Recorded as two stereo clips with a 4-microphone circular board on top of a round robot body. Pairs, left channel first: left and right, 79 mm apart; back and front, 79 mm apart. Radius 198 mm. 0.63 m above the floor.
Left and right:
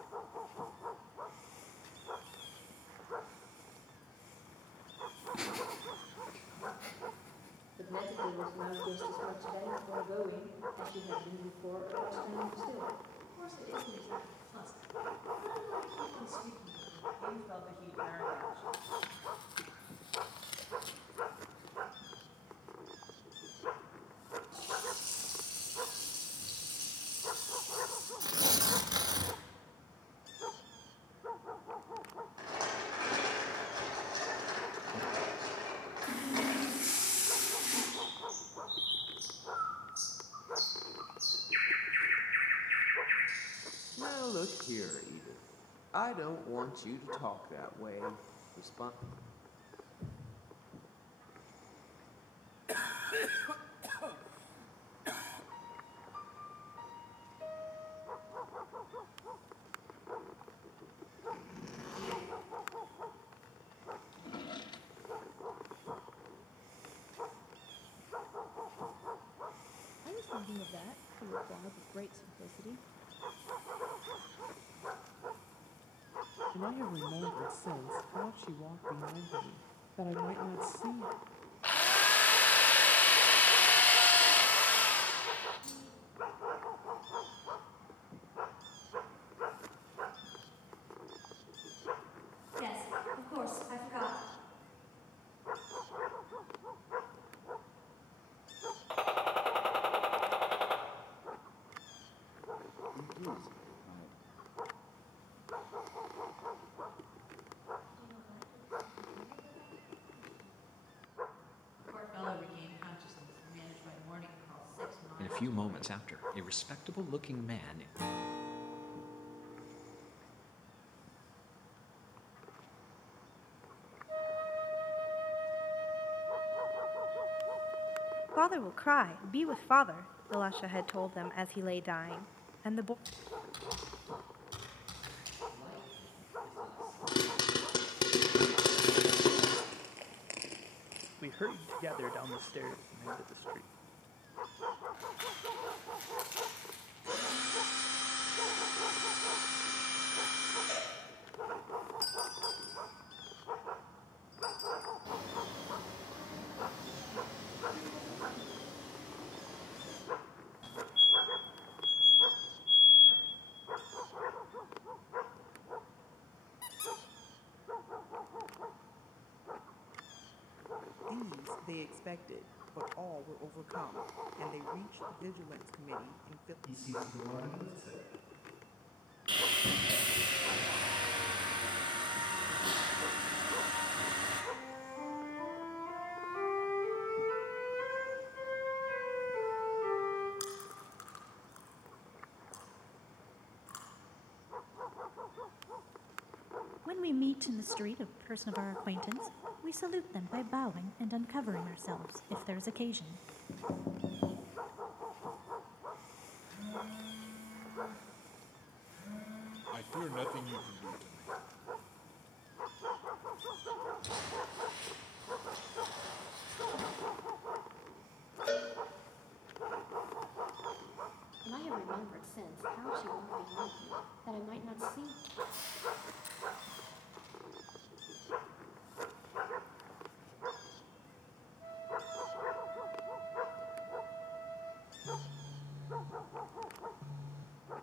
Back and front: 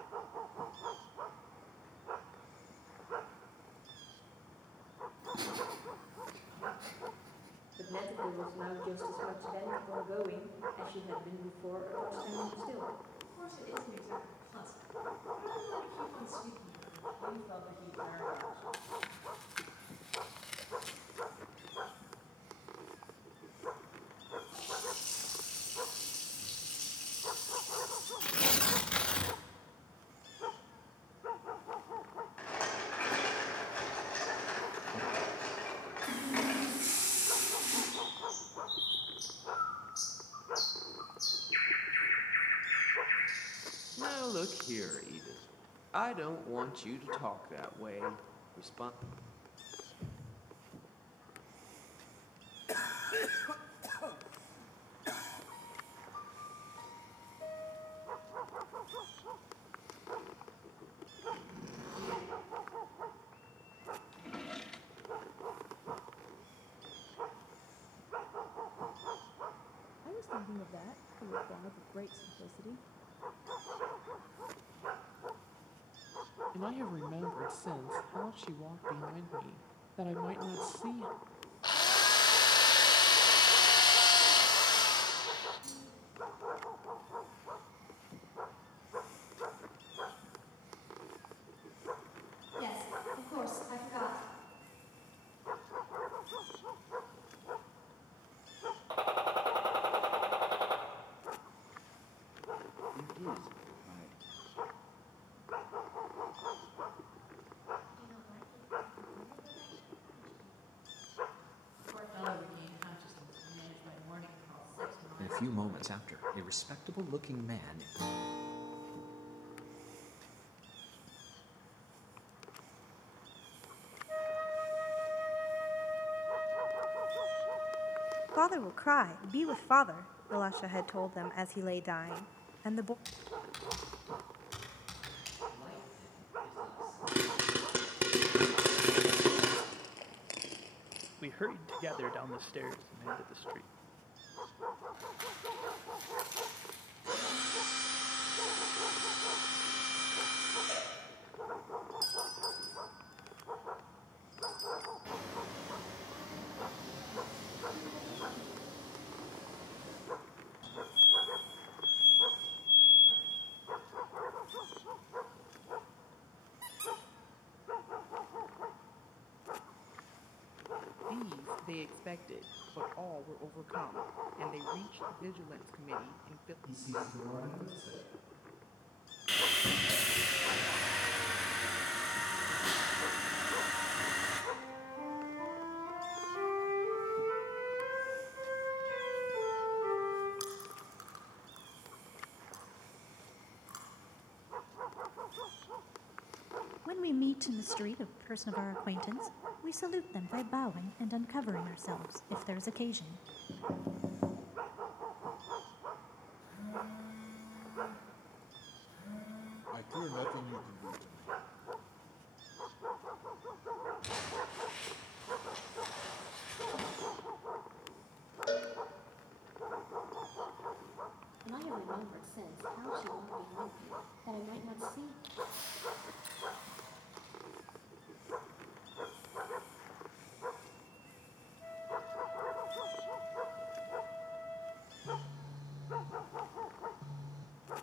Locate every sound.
5.2 s laughter: 20° right, 1.6 m; by 7.5 s 25° left, 4.5 m
7.8 s a woman speaking: 55° right, 2.5 m
13.3 s a woman speaking: 120° right, 9 m
17.2 s a woman speaking: straight behind, 6 m
18.7 s chewing: 95° left, 0.9 m
24.5 s a running tap: 100° right, 6.5 m
28.2 s tearing paper: 105° right, 1.3 m
32.4 s a rattle: 110° right, 6 m
36.0 s a running tap: 20° right, 7.5 m
37.9 s a bird: 150° right, 3 m
44.0 s a woman speaking: 80° left, 1.3 m
49.0 s a thud: 60° right, 0.6 m
52.7 s a cough: 145° right, 1.3 m
55.5 s a piano: 165° right, 2.5 m
61.3 s a zipper: 10° left, 5 m
64.1 s a drawer: 95° left, 1.2 m
70.0 s a woman speaking: 170° left, 0.8 m
76.5 s a woman speaking: 80° left, 1.0 m
81.6 s a drill: 160° left, 0.8 m
85.6 s a clunk: 15° left, 1.6 m
92.6 s a woman speaking: 145° right, 8 m
98.9 s a gunshot: 5° right, 2.5 m
102.9 s a man speaking: 75° left, 1.4 m
107.9 s a woman speaking: 105° right, 4 m
111.8 s a woman speaking: 10° right, 6.5 m
115.2 s a man speaking: 15° left, 1.0 m
118.0 s a guitar: 30° right, 1.1 m
124.1 s a flute: 75° right, 0.6 m
128.4 s a woman speaking: 150° left, 0.6 m
133.1 s typing on a keyboard: 90° right, 3.5 m
135.5 s a man speaking: 75° right, 7 m
137.1 s a pop: 65° left, 0.6 m
139.7 s crushing: 150° right, 1.5 m
141.2 s a man speaking: 60° right, 0.6 m
144.9 s crumpling: 20° right, 5.5 m
147.0 s a drill: 40° right, 8.5 m
152.0 s a doorbell: 15° left, 6 m
155.1 s footsteps: 70° right, 5 m; by 160.0 s 10° right, 8 m
160.6 s a fire alarm: 165° right, 8.5 m
166.6 s a squeak: 50° left, 0.6 m
171.1 s a woman speaking: 60° right, 0.9 m
176.7 s a man speaking: 20° left, 7 m
179.3 s sawing: 85° right, 2 m
184.5 s a flute: 25° left, 6 m
190.4 s chewing: 35° left, 4.5 m
196.9 s a woman speaking: 140° right, 0.7 m
203.5 s knocking: 65° left, 0.9 m
206.4 s a phone buzzing: 145° right, 9 m
209.7 s a man speaking: straight behind, 1.6 m
214.0 s crumpling: 100° right, 4 m
218.5 s a cowbell: 165° left, 4 m
221.4 s a woman speaking: 10° left, 1.7 m
225.2 s a camera shutter: 30° right, 8.5 m
231.6 s a flute: 115° right, 3.5 m
234.8 s a phone buzzing: 30° right, 1.2 m